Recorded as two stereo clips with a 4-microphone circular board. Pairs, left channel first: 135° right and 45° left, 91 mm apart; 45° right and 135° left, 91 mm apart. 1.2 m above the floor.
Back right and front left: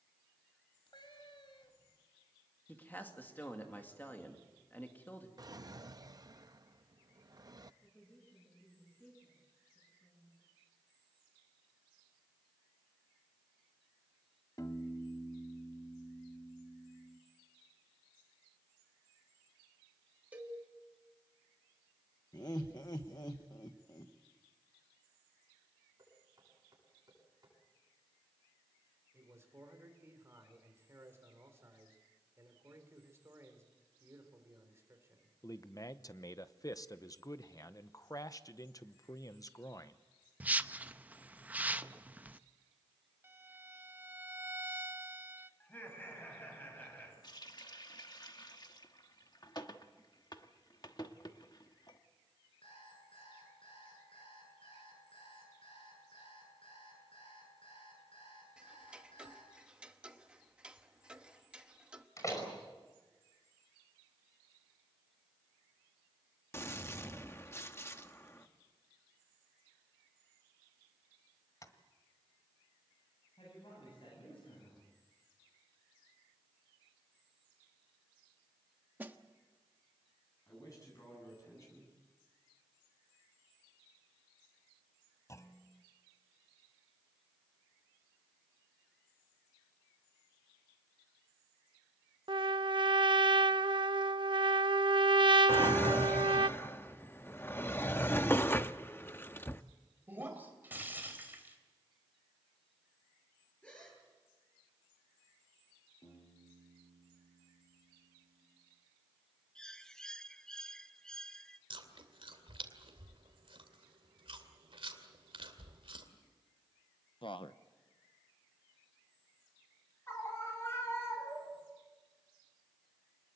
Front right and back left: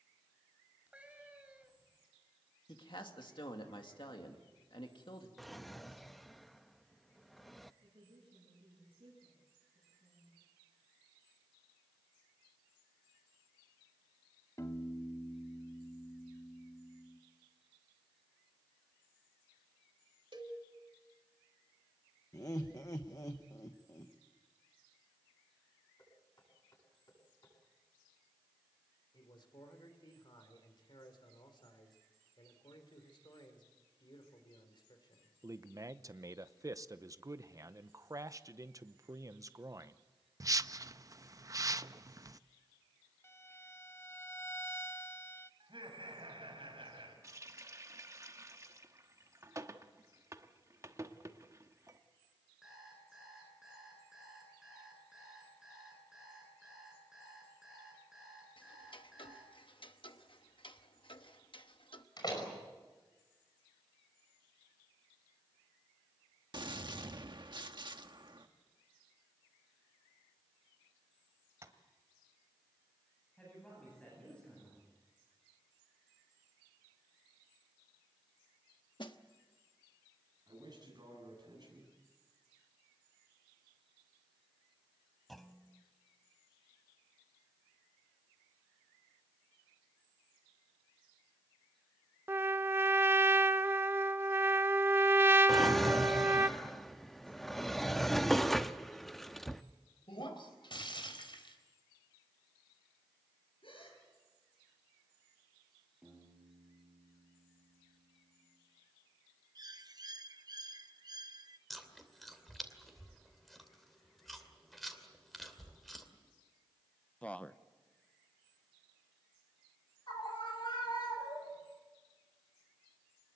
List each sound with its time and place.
0.9 s a cat meowing: 150° right, 2 m
2.7 s a man speaking: 65° right, 2.5 m
5.4 s a drawer: 45° left, 0.6 m
7.8 s a woman speaking: 155° left, 9.5 m
14.6 s a piano: 90° right, 1.2 m
20.3 s a cowbell: 115° left, 3 m
22.3 s laughter: 95° right, 1.0 m
26.0 s knocking: straight ahead, 8 m
29.1 s a man speaking: 15° right, 3.5 m
35.4 s a man speaking: straight behind, 0.8 m
40.4 s a whoosh: 110° left, 0.5 m
43.2 s a violin: 5° right, 0.7 m
45.6 s laughter: 155° left, 7 m
47.2 s a running tap: 170° right, 1.2 m
52.6 s an alarm clock: 140° right, 9.5 m
58.6 s ticking: 35° right, 1.0 m
62.2 s a door slam: 80° right, 5.5 m
66.5 s a gunshot: 165° left, 1.2 m
71.6 s tapping: 175° right, 1.5 m
73.4 s a man speaking: 120° right, 9.5 m
79.0 s a snare drum: 25° right, 1.2 m
80.5 s a man speaking: 175° left, 8 m
85.3 s a clunk: 130° right, 1.2 m
92.3 s a trumpet: 70° left, 0.7 m
95.5 s a drawer: 125° right, 0.6 m
100.1 s breaking glass: 25° right, 3 m
103.6 s a gasp: 60° right, 10 m
106.0 s a piano: 145° right, 7.5 m
109.5 s a bird: 145° left, 0.6 m
111.7 s chewing: 45° left, 2.5 m
117.2 s a man speaking: 120° right, 0.6 m
120.1 s a scream: 75° right, 7.5 m